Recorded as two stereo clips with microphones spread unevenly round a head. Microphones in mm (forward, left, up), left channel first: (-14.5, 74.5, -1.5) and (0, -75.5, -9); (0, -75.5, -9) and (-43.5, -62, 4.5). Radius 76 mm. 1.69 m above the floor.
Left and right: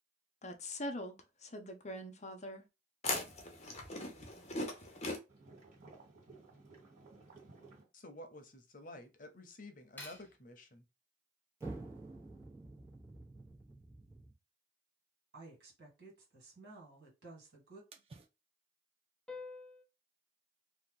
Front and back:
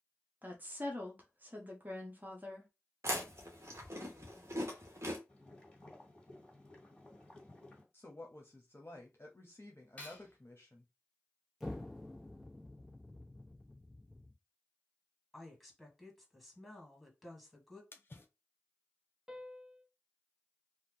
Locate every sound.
0.4 s a woman speaking: 130° left, 0.7 m
3.0 s chewing: 145° left, 0.7 m
5.3 s boiling: 95° right, 2 m
7.9 s a woman speaking: 55° left, 0.6 m
10.0 s cutlery clinking: 50° left, 0.8 m
11.6 s an explosion: 150° right, 1.0 m
15.3 s a woman speaking: 105° right, 1.7 m
17.9 s a splash: 50° right, 0.6 m
19.3 s a piano: 170° left, 0.5 m